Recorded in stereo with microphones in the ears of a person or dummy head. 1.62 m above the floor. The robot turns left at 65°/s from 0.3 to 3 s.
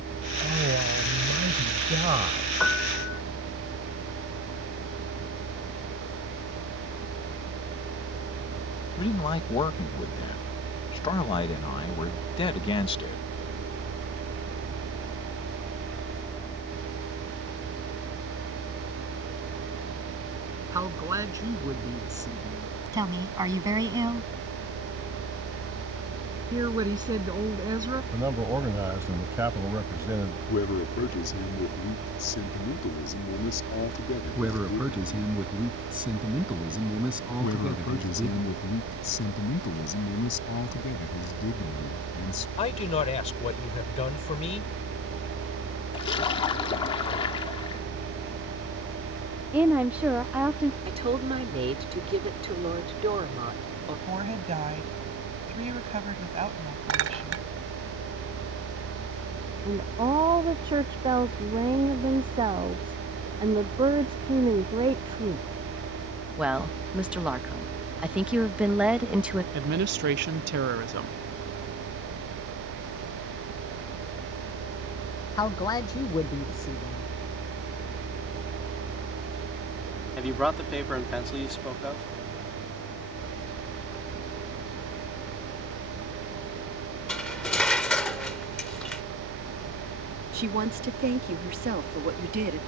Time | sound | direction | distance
0.4 | a man speaking | 40° right | ?
2.6 | a piano | 5° left (ahead or behind) | ?
9.0 | a man speaking | 35° left (ahead or behind) | ?
20.7 | a woman speaking | 15° right (ahead or behind) | ?
22.9 | a woman speaking | 20° right (ahead or behind) | ?
26.5 | a woman speaking | 20° right (ahead or behind) | ?
28.1 | a man speaking | 10° right (ahead or behind) | ?
30.5 | a man speaking | 60° left (ahead or behind) | ?
34.4 | a man speaking | 5° right (ahead or behind) | ?
37.4 | a man speaking | 70° left (ahead or behind) | ?
42.6 | a man speaking | 40° left (ahead or behind) | ?
45.9 | a splash | 30° left (ahead or behind) | ?
49.5 | a woman speaking | 10° right (ahead or behind) | ?
50.9 | a woman speaking | 30° right (ahead or behind) | ?
54.1 | a woman speaking | 35° right (ahead or behind) | ?
56.9 | a clink | 75° right (ahead or behind) | ?
59.6 | a woman speaking | 25° right (ahead or behind) | ?
66.4 | a woman speaking | 5° right (ahead or behind) | ?
69.5 | a woman speaking | 55° right (ahead or behind) | ?
75.3 | a woman speaking | 25° left (ahead or behind) | ?
80.2 | a man speaking | centre (ahead or behind) | ?
87.1 | cutlery clinking | 5° left (ahead or behind) | ?
90.3 | a woman speaking | 50° right (ahead or behind) | ?